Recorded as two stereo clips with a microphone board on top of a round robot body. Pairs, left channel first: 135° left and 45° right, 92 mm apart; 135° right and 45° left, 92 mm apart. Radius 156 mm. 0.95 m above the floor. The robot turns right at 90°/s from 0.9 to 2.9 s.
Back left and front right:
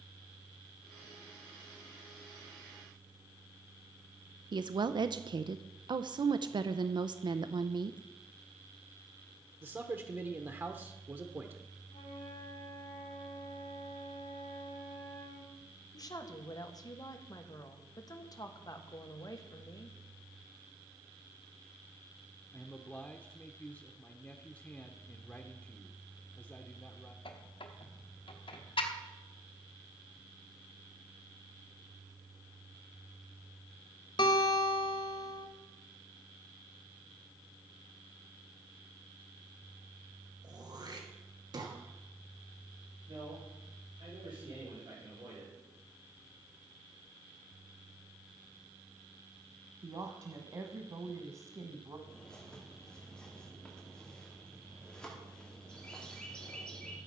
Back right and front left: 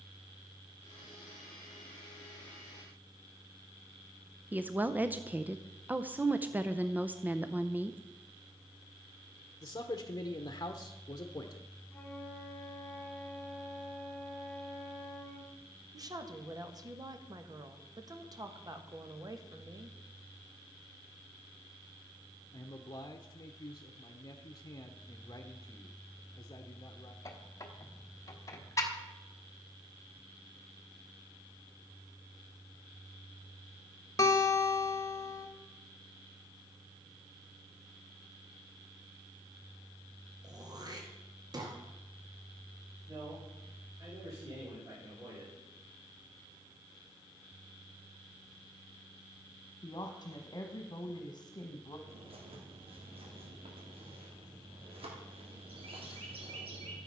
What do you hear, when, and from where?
4.5 s a woman speaking: 25° right, 0.7 m
9.6 s a man speaking: 100° right, 1.1 m
11.9 s a flute: 150° left, 2.5 m
15.9 s a woman speaking: 90° left, 1.4 m
22.5 s a man speaking: 160° right, 1.1 m
27.2 s a squeak: 165° left, 1.0 m
34.2 s a guitar: 170° left, 1.5 m
40.4 s throat clearing: straight ahead, 2 m
43.1 s a man speaking: 10° right, 5 m
49.8 s a woman speaking: 90° right, 1.4 m
52.1 s a bird: 55° left, 3 m